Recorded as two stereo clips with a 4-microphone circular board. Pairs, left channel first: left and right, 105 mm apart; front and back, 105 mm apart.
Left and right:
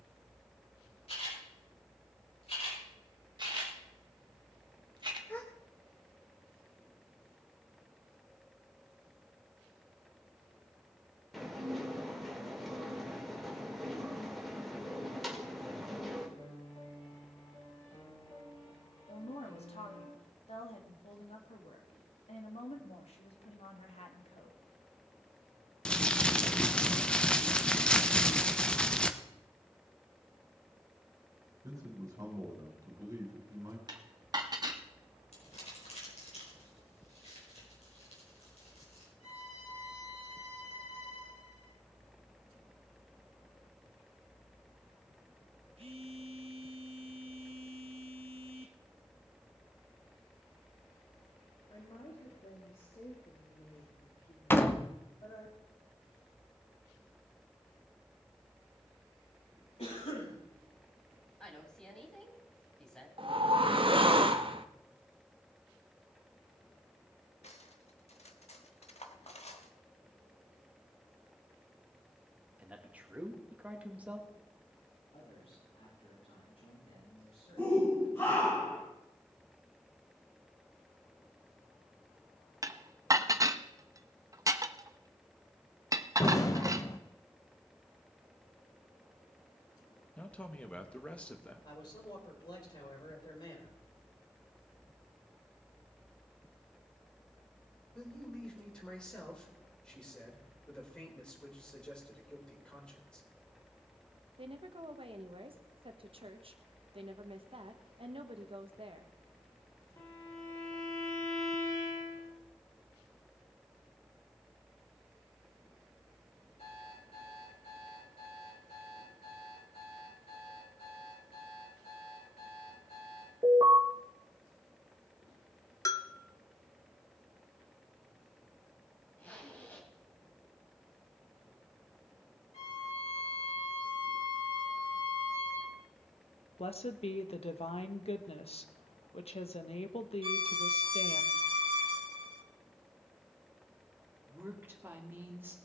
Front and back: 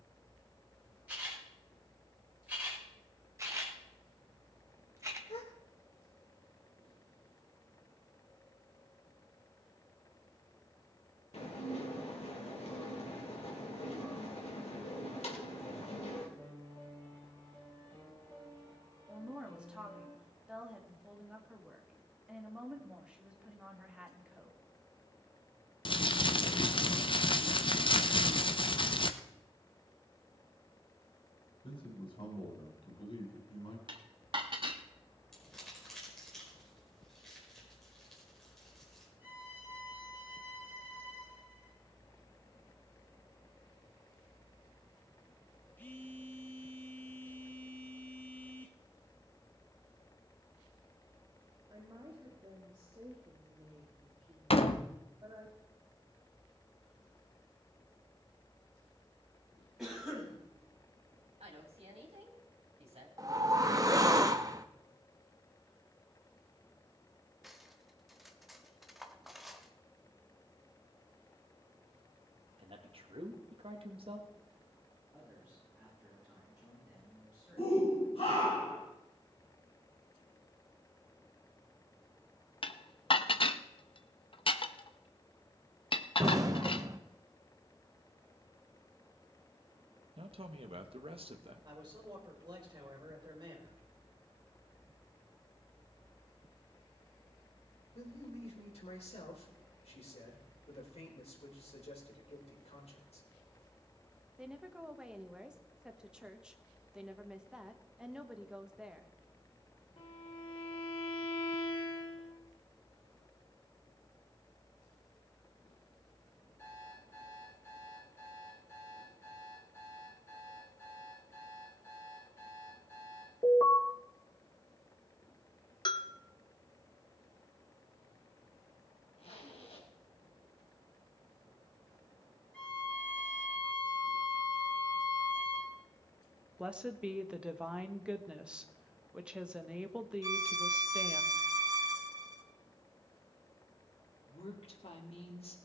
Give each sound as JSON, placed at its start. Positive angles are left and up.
{"t": 1.1, "sound": "a camera shutter", "azimuth_deg": 105, "distance_m": 5.5}
{"t": 3.4, "sound": "a camera shutter", "azimuth_deg": -125, "distance_m": 1.5}
{"t": 5.3, "sound": "a gasp", "azimuth_deg": 15, "distance_m": 1.8}
{"t": 11.3, "sound": "dishes clattering", "azimuth_deg": 0, "distance_m": 2.5}
{"t": 16.4, "sound": "a piano", "azimuth_deg": 65, "distance_m": 7.0}
{"t": 19.1, "sound": "a woman speaking", "azimuth_deg": 100, "distance_m": 2.0}
{"t": 25.9, "sound": "crumpling", "azimuth_deg": 10, "distance_m": 0.7}
{"t": 31.6, "sound": "a man speaking", "azimuth_deg": -30, "distance_m": 4.0}
{"t": 33.9, "sound": "dishes clattering", "azimuth_deg": -140, "distance_m": 1.2}
{"t": 35.3, "sound": "crumpling", "azimuth_deg": 85, "distance_m": 4.5}
{"t": 39.2, "sound": "a violin", "azimuth_deg": 105, "distance_m": 8.0}
{"t": 45.8, "sound": "a phone buzzing", "azimuth_deg": -70, "distance_m": 1.3}
{"t": 51.7, "sound": "a woman speaking", "azimuth_deg": 125, "distance_m": 2.5}
{"t": 54.5, "sound": "a door slam", "azimuth_deg": 20, "distance_m": 0.8}
{"t": 59.8, "sound": "a cough", "azimuth_deg": 95, "distance_m": 8.5}
{"t": 61.4, "sound": "a woman speaking", "azimuth_deg": 175, "distance_m": 3.0}
{"t": 63.2, "sound": "a whoosh", "azimuth_deg": -125, "distance_m": 0.7}
{"t": 67.4, "sound": "cutlery clinking", "azimuth_deg": 90, "distance_m": 1.2}
{"t": 72.6, "sound": "a man speaking", "azimuth_deg": -165, "distance_m": 1.7}
{"t": 75.1, "sound": "a man speaking", "azimuth_deg": 100, "distance_m": 8.5}
{"t": 77.6, "sound": "a shout", "azimuth_deg": 25, "distance_m": 4.5}
{"t": 82.6, "sound": "dishes clattering", "azimuth_deg": -30, "distance_m": 0.6}
{"t": 86.2, "sound": "an explosion", "azimuth_deg": 135, "distance_m": 1.0}
{"t": 90.2, "sound": "a man speaking", "azimuth_deg": 170, "distance_m": 1.3}
{"t": 91.6, "sound": "a man speaking", "azimuth_deg": 130, "distance_m": 4.0}
{"t": 98.0, "sound": "a man speaking", "azimuth_deg": 10, "distance_m": 3.5}
{"t": 104.4, "sound": "a woman speaking", "azimuth_deg": -100, "distance_m": 1.2}
{"t": 110.0, "sound": "a violin", "azimuth_deg": 30, "distance_m": 3.0}
{"t": 116.6, "sound": "an alarm clock", "azimuth_deg": 65, "distance_m": 8.0}
{"t": 123.4, "sound": "an alarm", "azimuth_deg": -45, "distance_m": 2.5}
{"t": 125.8, "sound": "a bell", "azimuth_deg": 35, "distance_m": 0.7}
{"t": 129.2, "sound": "a zipper", "azimuth_deg": 15, "distance_m": 2.5}
{"t": 132.5, "sound": "a violin", "azimuth_deg": 75, "distance_m": 5.0}
{"t": 136.6, "sound": "a woman speaking", "azimuth_deg": 100, "distance_m": 1.0}
{"t": 140.2, "sound": "a violin", "azimuth_deg": -125, "distance_m": 1.2}
{"t": 144.3, "sound": "a woman speaking", "azimuth_deg": -20, "distance_m": 1.9}